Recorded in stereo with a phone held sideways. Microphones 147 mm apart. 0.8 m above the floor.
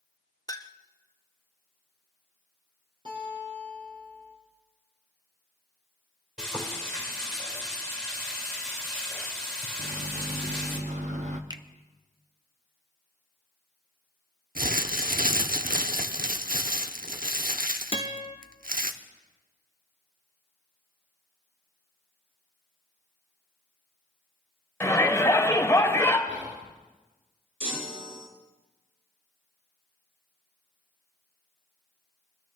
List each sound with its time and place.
0.5 s a clink: 25° left (ahead or behind), 0.6 m
3.0 s a guitar: 35° right (ahead or behind), 7.5 m
6.4 s frying: 5° left (ahead or behind), 3.5 m
9.8 s a microwave: 55° right (ahead or behind), 0.9 m
11.5 s a finger snap: 30° right (ahead or behind), 0.7 m
14.6 s crumpling: 80° right, 0.8 m
17.9 s a guitar: 45° left (ahead or behind), 0.9 m
24.8 s a shout: 15° left (ahead or behind), 3 m
26.3 s whispering: 25° right (ahead or behind), 1.5 m
27.6 s a chime: 40° right (ahead or behind), 3.5 m